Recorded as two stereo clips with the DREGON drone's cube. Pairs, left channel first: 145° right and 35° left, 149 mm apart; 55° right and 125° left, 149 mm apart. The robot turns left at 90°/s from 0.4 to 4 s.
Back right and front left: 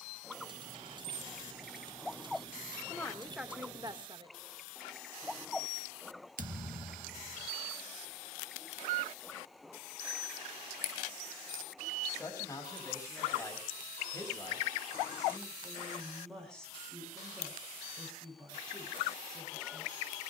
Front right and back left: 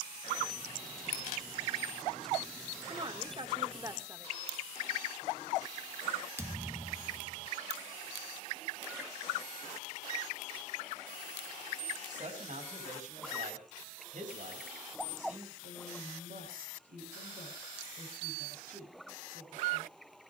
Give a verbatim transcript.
Come on, we've got to make the best of it. Such an observation of life, his life, and there must be some best if you have to.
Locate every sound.
2.9 s a woman speaking: 160° left, 1.5 m; by 4.4 s 60° left, 1.5 m
6.4 s a thud: 55° left, 0.6 m
12.1 s a man speaking: 150° left, 4 m
15.6 s a woman speaking: 130° left, 8.5 m